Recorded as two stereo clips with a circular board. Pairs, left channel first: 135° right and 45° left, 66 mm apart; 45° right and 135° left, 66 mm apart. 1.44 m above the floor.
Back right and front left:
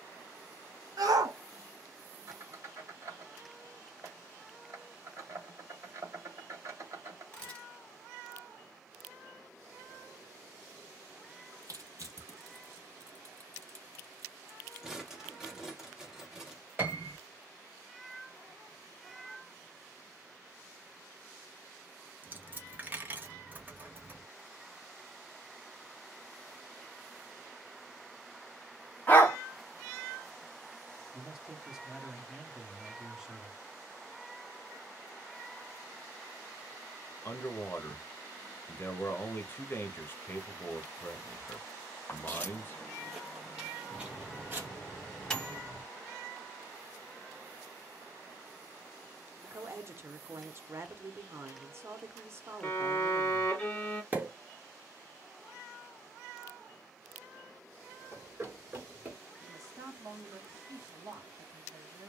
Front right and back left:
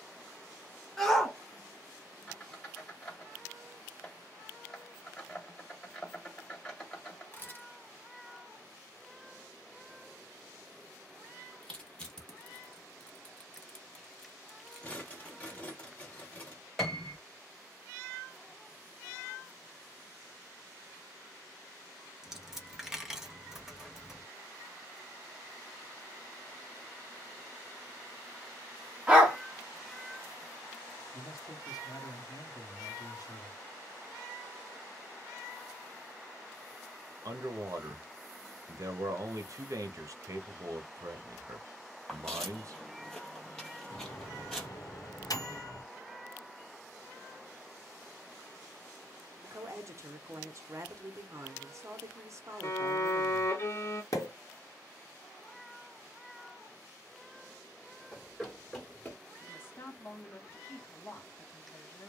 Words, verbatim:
Let's take this matter in hand and I'll do some. Underwater, there were only two dangers capable of threatening her: mines The coadjutor glanced rapidly behind and saw that he was followed by another. Long enough to keep a lot, but there's no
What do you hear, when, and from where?
1.0 s a shout: 35° left, 1.1 m
2.3 s a squeak: 25° left, 1.6 m
7.3 s a camera shutter: 75° right, 1.1 m
11.6 s crushing: 30° left, 1.8 m
14.8 s a drawer: 30° right, 1.0 m
16.8 s a piano: 35° left, 1.2 m
22.2 s a dropped coin: 60° left, 0.8 m
29.1 s a dog barking: 165° right, 1.0 m
31.1 s a man speaking: 40° right, 0.8 m
37.2 s a man speaking: 170° left, 0.5 m
42.1 s footsteps: 130° right, 1.6 m; by 44.7 s 30° left, 1.6 m
43.9 s a microwave: 55° right, 1.1 m
49.4 s a woman speaking: 95° left, 0.8 m
52.6 s a violin: 70° right, 0.9 m
54.1 s a pop: 20° right, 0.9 m
58.1 s running footsteps: 40° left, 1.7 m; by 59.2 s 10° left, 1.6 m
59.4 s a woman speaking: 10° left, 1.3 m